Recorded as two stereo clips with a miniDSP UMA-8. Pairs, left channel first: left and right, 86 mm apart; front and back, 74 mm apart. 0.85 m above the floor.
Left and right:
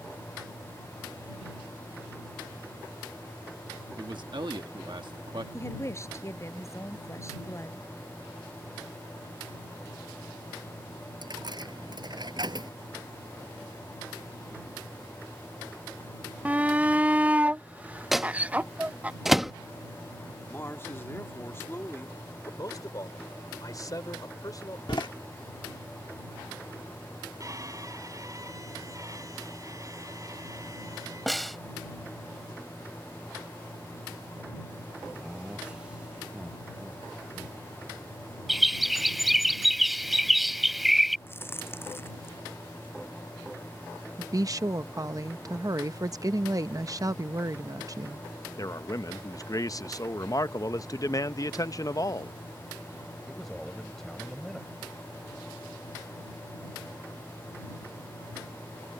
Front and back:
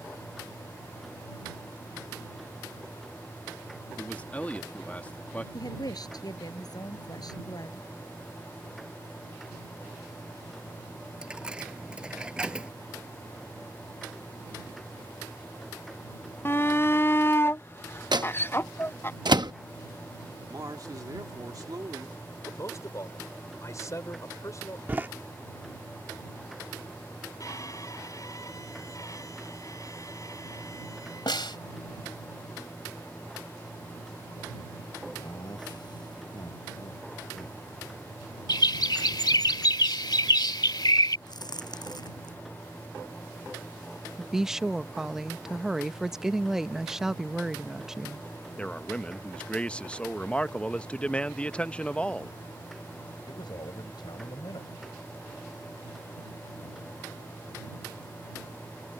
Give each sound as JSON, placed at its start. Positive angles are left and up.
{"t": 4.0, "sound": "a man speaking", "azimuth_deg": -70}
{"t": 5.5, "sound": "a woman speaking", "azimuth_deg": 35}
{"t": 11.2, "sound": "a dropped coin", "azimuth_deg": -105}
{"t": 16.4, "sound": "a shout", "azimuth_deg": -30}
{"t": 18.1, "sound": "a microwave", "azimuth_deg": 180}
{"t": 20.5, "sound": "a man speaking", "azimuth_deg": 150}
{"t": 22.5, "sound": "a man speaking", "azimuth_deg": 45}
{"t": 24.9, "sound": "a door slam", "azimuth_deg": 115}
{"t": 27.4, "sound": "a violin", "azimuth_deg": -40}
{"t": 31.3, "sound": "a snare drum", "azimuth_deg": 0}
{"t": 35.1, "sound": "laughter", "azimuth_deg": -10}
{"t": 38.5, "sound": "a bird", "azimuth_deg": -5}
{"t": 41.3, "sound": "a crack", "azimuth_deg": 25}
{"t": 44.2, "sound": "a woman speaking", "azimuth_deg": -95}
{"t": 48.6, "sound": "a man speaking", "azimuth_deg": 70}
{"t": 53.3, "sound": "a man speaking", "azimuth_deg": 0}